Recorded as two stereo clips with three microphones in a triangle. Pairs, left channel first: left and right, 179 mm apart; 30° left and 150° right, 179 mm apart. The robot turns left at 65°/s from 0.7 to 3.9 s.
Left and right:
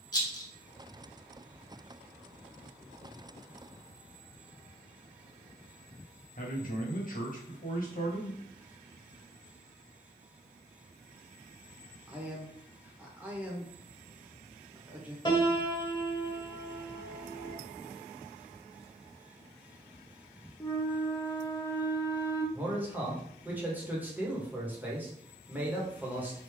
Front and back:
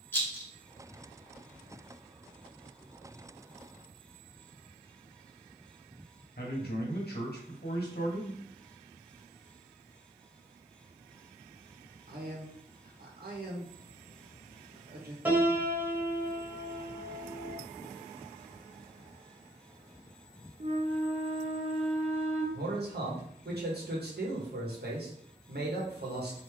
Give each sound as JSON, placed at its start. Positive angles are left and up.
{"t": 0.1, "sound": "a rattle", "azimuth_deg": 90, "distance_m": 0.7}
{"t": 6.4, "sound": "a man speaking", "azimuth_deg": 55, "distance_m": 1.2}
{"t": 12.1, "sound": "a man speaking", "azimuth_deg": -170, "distance_m": 1.0}
{"t": 15.2, "sound": "a piano", "azimuth_deg": 140, "distance_m": 1.0}
{"t": 20.6, "sound": "a flute", "azimuth_deg": 165, "distance_m": 0.6}
{"t": 22.5, "sound": "a man speaking", "azimuth_deg": -170, "distance_m": 1.0}